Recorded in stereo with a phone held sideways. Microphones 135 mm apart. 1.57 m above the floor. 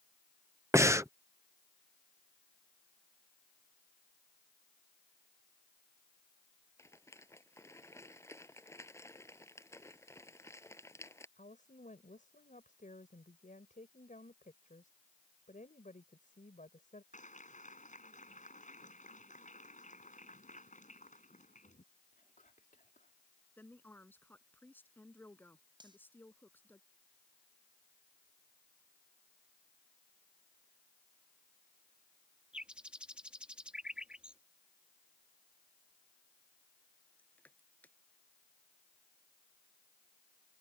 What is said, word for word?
Allison went whistling upstairs and began taking down the pictures, but anybody could see by the set Then the arms caught Priest and Drilgo, and the steel hooks dug.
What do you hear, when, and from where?
0.7 s breathing: 20° right (ahead or behind)
6.8 s a rattle: 20° left (ahead or behind)
11.4 s a woman speaking: 75° left (ahead or behind)
17.1 s a clap: 70° left (ahead or behind)
22.1 s whispering: 85° left
23.6 s a woman speaking: 15° left (ahead or behind)
25.8 s cutlery clinking: 35° right (ahead or behind)
32.5 s a bird: 5° right (ahead or behind)
37.2 s crushing: 10° left (ahead or behind)